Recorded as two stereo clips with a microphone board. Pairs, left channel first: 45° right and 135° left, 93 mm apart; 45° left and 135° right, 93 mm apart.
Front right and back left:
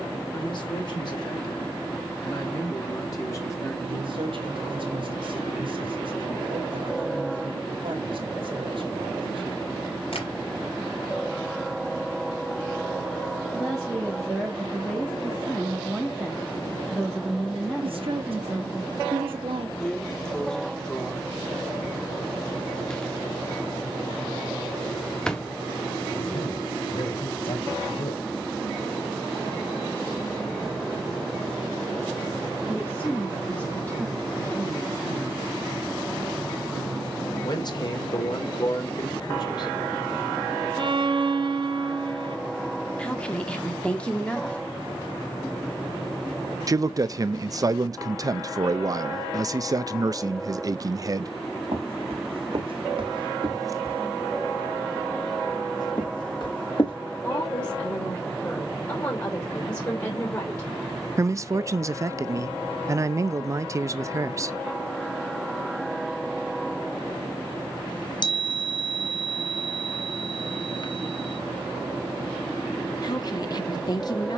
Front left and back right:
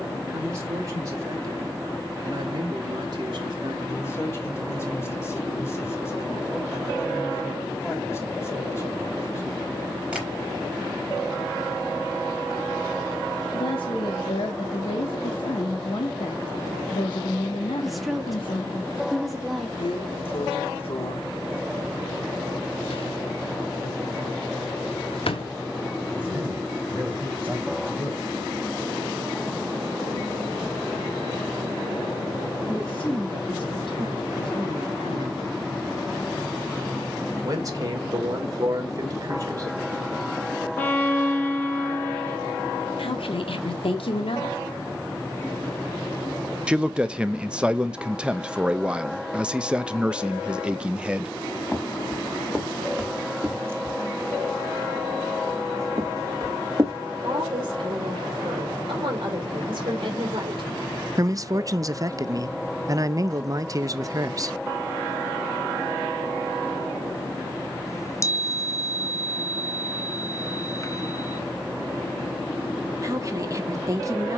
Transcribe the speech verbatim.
Inspiration to that. And I remember one too, which was that in such a continuous series. Last we observed that the rays of the sun have one effect, those of the moon another. The stroking circle, rays of light. Winds came for one floor and fifty creatures. How can we ever thank you enough? She looked at him in silent contempt for a while, as he sat nursing his aching head. All this I will have, among other things, from every light. Her misfortunes affected me, and I mingled my tears with hers. How can I ever thank you enough?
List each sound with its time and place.
0.3 s a man speaking: 80° right, 4 m; by 3.8 s 105° right, 2.0 m
3.9 s a man speaking: 105° left, 3 m
10.1 s tapping: 60° right, 4 m
13.5 s a woman speaking: 45° left, 2 m
17.8 s a woman speaking: 135° left, 1.6 m
19.8 s a drawer: 35° left, 1.3 m
26.1 s a man speaking: 60° right, 4 m
32.6 s a woman speaking: 30° left, 3.5 m
37.4 s a man speaking: 85° right, 2.5 m
40.8 s a violin: 115° left, 1.5 m
43.0 s a woman speaking: 35° left, 1.6 m
46.7 s a man speaking: 150° left, 0.6 m
51.7 s footsteps: 130° left, 3 m; by 57.0 s 75° right, 4 m
57.2 s a woman speaking: 100° right, 3 m
61.2 s a man speaking: 175° right, 0.6 m
67.9 s a chime: 10° right, 0.7 m
73.0 s a woman speaking: 85° right, 1.6 m